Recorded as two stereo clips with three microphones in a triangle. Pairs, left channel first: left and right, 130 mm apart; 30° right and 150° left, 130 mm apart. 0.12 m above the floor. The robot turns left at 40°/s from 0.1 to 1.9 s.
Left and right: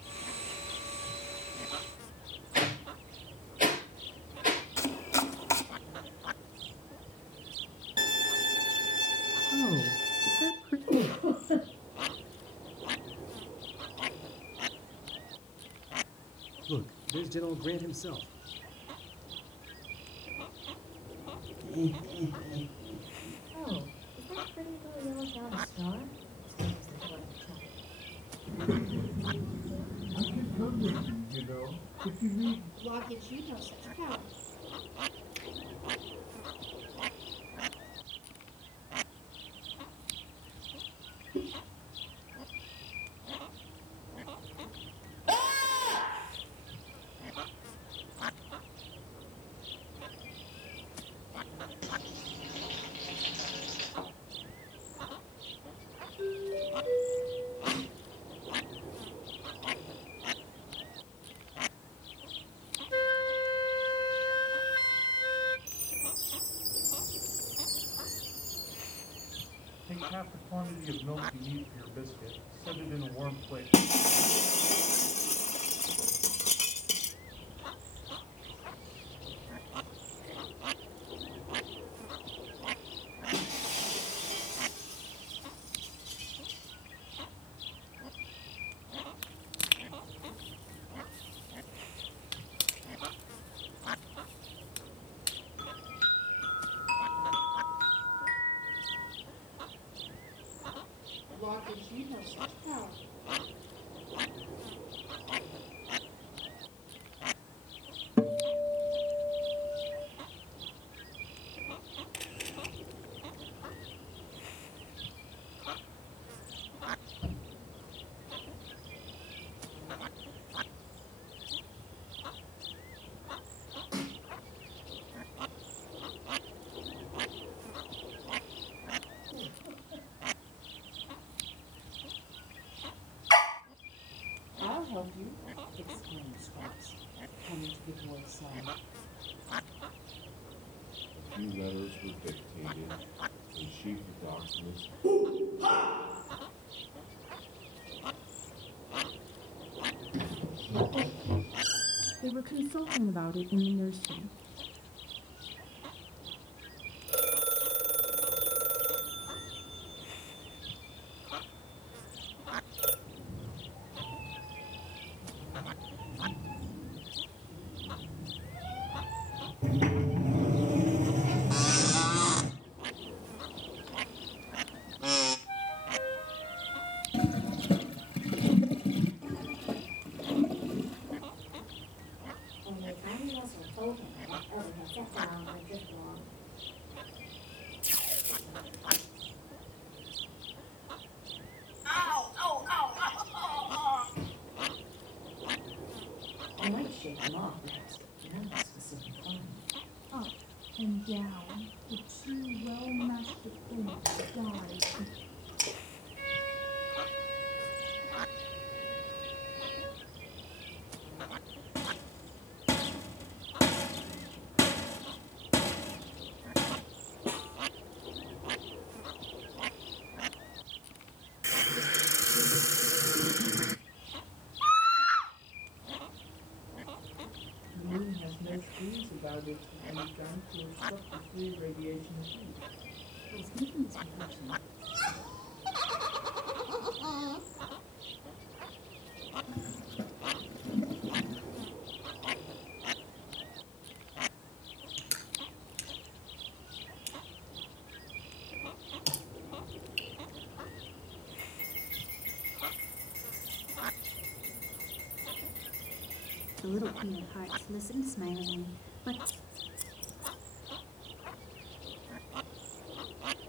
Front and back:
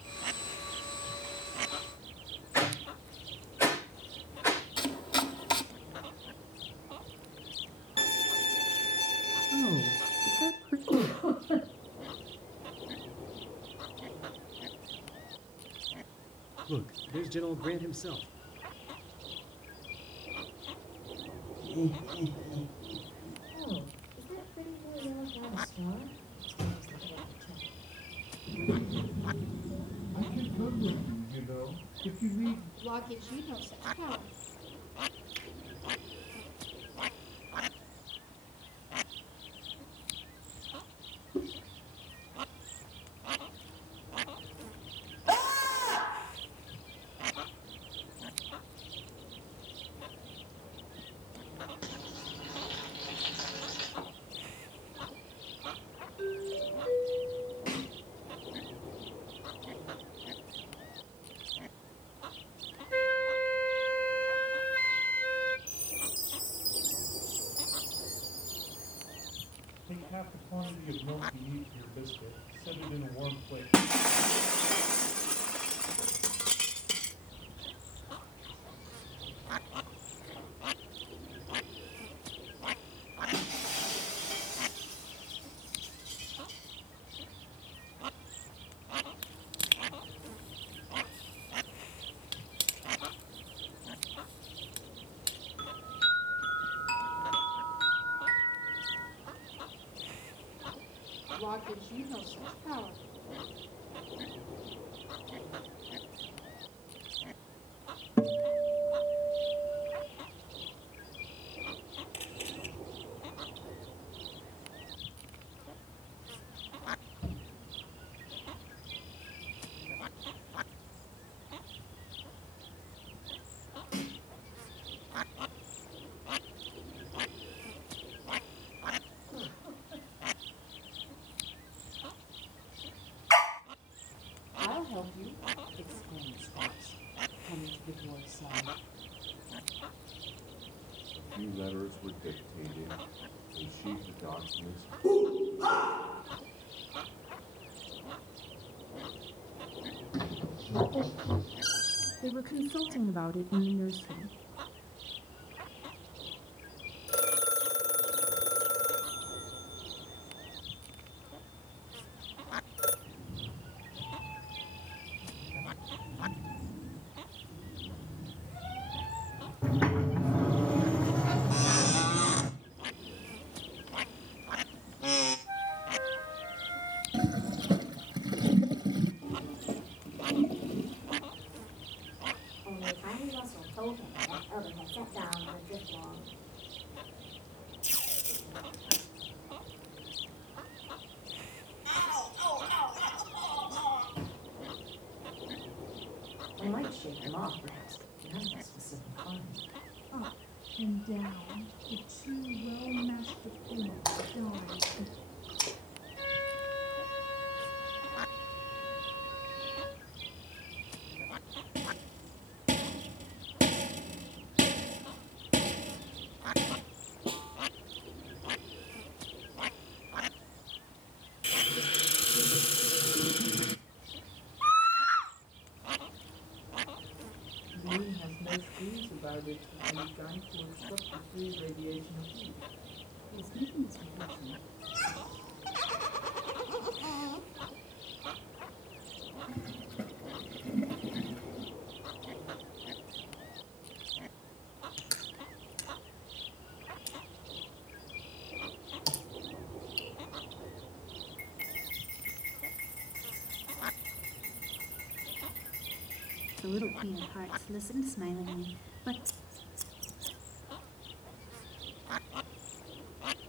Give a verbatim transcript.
Oh, is that pretty? Look, there's General Grant himself. Oh, is that pretty little yellow brown star? I can come with you, you know. If you need blockage, you know such power. Take half the quantity of milk you need for your biscuit. Set it in a warm plate. Blockage, you know such power. Help you, exclaimed Sparks, coming to the boy's side. A few letters were dictated, a sheet of documents. They were consulting about it in the nursery. Told him that Elder had sat down on a drift log. Ow! Ow! Ow! I might shake him off next. None of specific fun. Up and down, the two well-mastered things died. About it and is trying to stop the free radiation of heat. He's making this reflection. The little peanut hearts listened smilingly, but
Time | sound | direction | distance
2.5 | a whoosh | 105° right | 4 m
4.8 | chopping | 20° left | 1.1 m
8.0 | a violin | 50° right | 2.5 m
9.5 | a woman speaking | 130° left | 1.4 m
10.9 | a giggle | 75° right | 8.5 m
16.7 | a man speaking | 50° left | 1.3 m
21.6 | laughter | 55° right | 6 m
23.5 | a woman speaking | 10° right | 5 m
26.6 | a thud | 70° right | 4.5 m
28.5 | a child speaking | 30° right | 1.0 m
30.1 | a man speaking | 50° right | 4.5 m
32.8 | a woman speaking | 70° right | 3.5 m
35.3 | a finger snap | 110° right | 3 m
41.3 | a whoosh | 85° right | 6.5 m
45.3 | a scream | 100° right | 3.5 m
51.8 | frying | 80° right | 9.5 m
54.0 | a thud | 75° right | 8 m
56.2 | a doorbell | 60° right | 7 m
57.7 | a snare drum | 30° right | 6.5 m
62.9 | a flute | 45° left | 0.5 m
65.7 | a chime | 20° right | 2.5 m
69.9 | a man speaking | 10° right | 5 m
73.7 | breaking glass | 55° left | 0.5 m
77.3 | chewing | 90° right | 9.5 m
83.3 | breaking glass | 65° right | 9 m
89.2 | a pop | 125° left | 1.5 m
95.6 | a chime | 80° right | 5.5 m
101.3 | a woman speaking | 110° right | 4.5 m
108.2 | a guitar | 55° right | 1.2 m
112.1 | a camera shutter | 5° left | 2 m
117.2 | a shout | 40° right | 7 m
123.9 | a snare drum | 30° right | 5.5 m
129.3 | a giggle | 115° right | 5.5 m
133.3 | a dog barking | 30° left | 0.9 m
134.6 | a woman speaking | 60° right | 5 m
141.2 | a man speaking | 95° right | 5 m
145.0 | a shout | 95° right | 4 m
150.1 | a squeak | 90° right | 1.5 m
152.2 | a woman speaking | 70° right | 1.5 m
157.1 | a phone ringing | 85° right | 1.1 m
163.1 | a cat meowing | 75° right | 8 m
169.6 | a sliding door | 110° right | 1.7 m
171.5 | a squeak | straight ahead | 1.5 m
175.5 | a flute | 100° left | 1.1 m
177.1 | a toilet flushing | 110° left | 1.4 m
179.2 | a toilet flushing | straight ahead | 3.5 m
182.7 | a woman speaking | 95° right | 10 m
187.8 | tape being pulled | 15° right | 1.8 m
191.8 | a shout | 10° right | 7 m
194.2 | a thud | 80° right | 6.5 m
196.6 | a woman speaking | 95° right | 9.5 m
200.1 | a woman speaking | 45° right | 8.5 m
204.1 | a splash | 85° right | 4 m
206.2 | a violin | 80° right | 5.5 m
211.8 | a rattle | 155° left | 1.3 m
217.3 | a snare drum | 165° right | 1.1 m
221.4 | a hiss | 30° right | 0.6 m
224.6 | a scream | 25° left | 1.2 m
227.7 | a woman speaking | 90° right | 6.5 m
233.3 | a woman speaking | 5° right | 6.5 m
234.8 | laughter | 35° right | 4 m
239.5 | a toilet flushing | 45° left | 1.6 m
245.0 | crushing | 85° right | 3 m
251.4 | cutlery clinking | 55° right | 8.5 m
256.6 | a woman speaking | 60° left | 1.3 m
259.2 | scissors | 140° right | 1.5 m